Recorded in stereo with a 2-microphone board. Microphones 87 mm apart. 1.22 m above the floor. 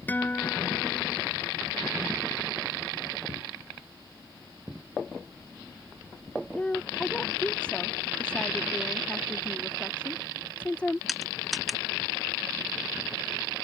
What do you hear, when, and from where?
0.1 s a guitar: 20° left (ahead or behind)
6.5 s a woman speaking: 15° left (ahead or behind)
11.1 s crushing: centre (ahead or behind)